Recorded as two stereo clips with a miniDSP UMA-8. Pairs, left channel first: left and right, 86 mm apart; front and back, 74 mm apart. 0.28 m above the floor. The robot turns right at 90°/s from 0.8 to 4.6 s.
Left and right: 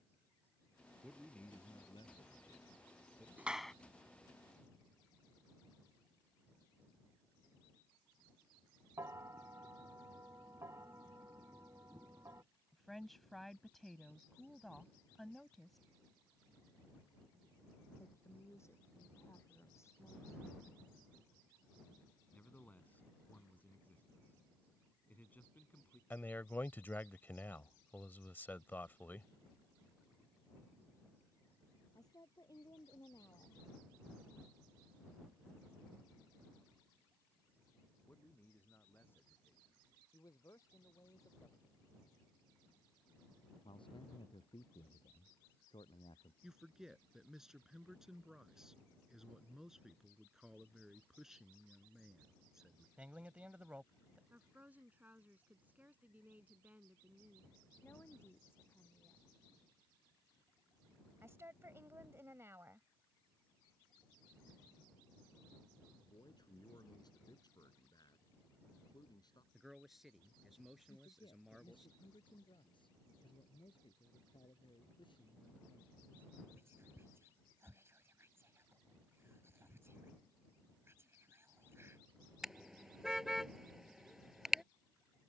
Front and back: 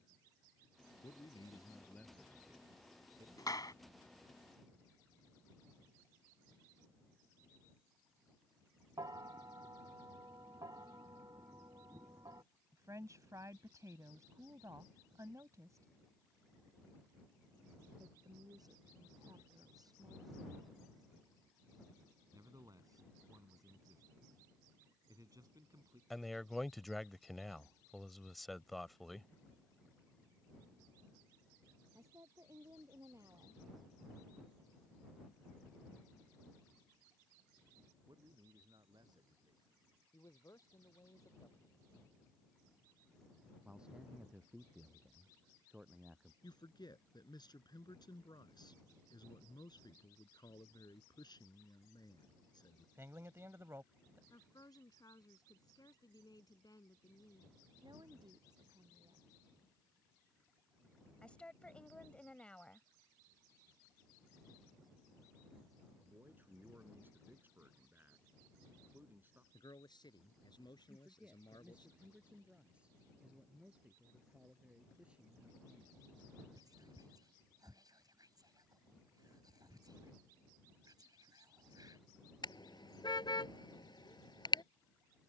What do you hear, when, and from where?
1.0 s a man speaking: 15° right; by 3.3 s 170° right
3.4 s a clap: 25° right; by 3.7 s 10° left
9.0 s a bell: 145° right
12.7 s a woman speaking: 175° left
18.0 s a woman speaking: 150° left
22.3 s a man speaking: 155° left
26.1 s a man speaking: 90° left
31.9 s a woman speaking: 135° left
38.1 s a man speaking: 155° left
40.1 s a man speaking: 40° left
43.6 s a man speaking: 100° left
46.4 s a man speaking: 5° right
53.0 s a man speaking: 155° right
54.3 s a woman speaking: 20° right
57.8 s a woman speaking: 155° left
61.2 s a woman speaking: 60° right
66.0 s a man speaking: 120° left
69.5 s a man speaking: 5° right
70.9 s a man speaking: 105° left
76.5 s whispering: 150° right
82.4 s a car horn: 5° right